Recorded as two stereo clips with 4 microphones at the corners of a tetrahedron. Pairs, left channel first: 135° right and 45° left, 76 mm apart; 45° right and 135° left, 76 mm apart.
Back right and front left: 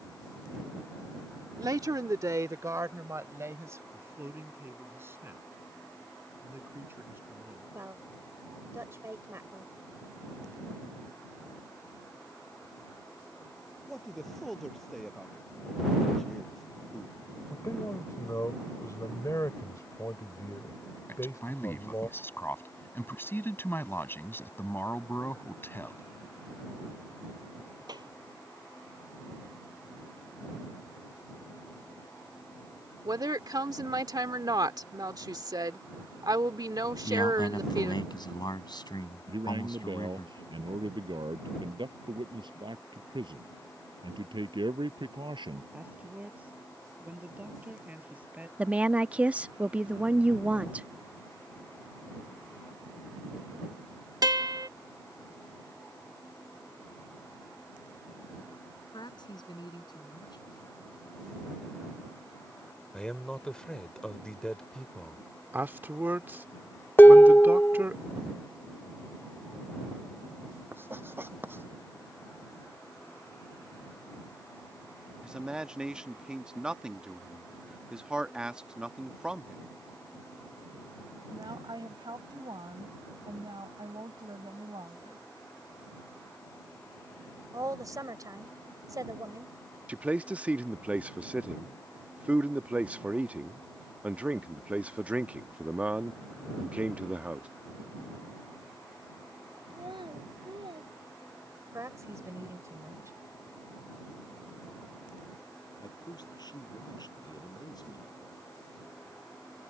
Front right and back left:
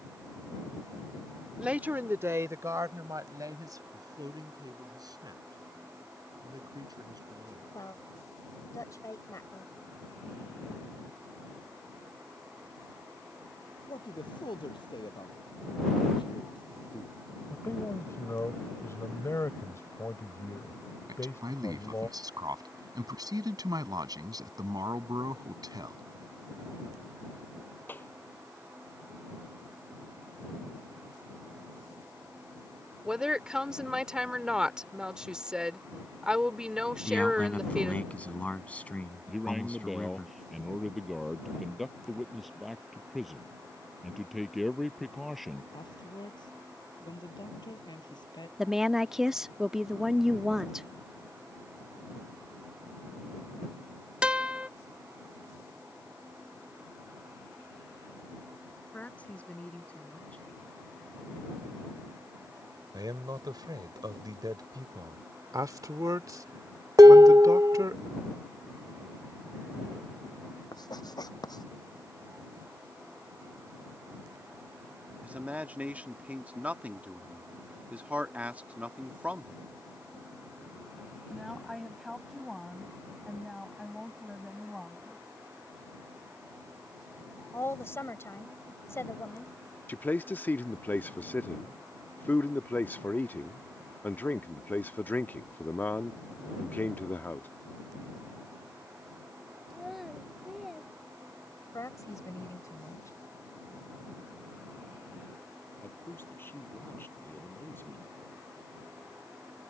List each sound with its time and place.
1.6 s a woman speaking: 60° left; by 3.8 s 100° left
3.9 s a man speaking: 105° left
7.8 s a woman speaking: 5° right
13.9 s a man speaking: 50° right
17.5 s a man speaking: 95° right
21.1 s a man speaking: 165° left
27.9 s a clap: 20° left
33.0 s a woman speaking: 55° left
37.0 s a man speaking: 115° right
39.3 s a man speaking: 45° left
45.7 s a man speaking: 25° right
48.6 s a woman speaking: 70° left
54.2 s a guitar: 60° left
58.9 s a woman speaking: 115° right
62.9 s a man speaking: 145° left
65.5 s a man speaking: 105° left
67.0 s dishes clattering: 165° left
70.7 s writing: 15° right
75.2 s a man speaking: 105° left
81.3 s a woman speaking: 50° left
87.5 s a woman speaking: 10° left
89.9 s a man speaking: 10° right
99.7 s a child speaking: 45° left
101.7 s a woman speaking: straight ahead
105.8 s a man speaking: 105° right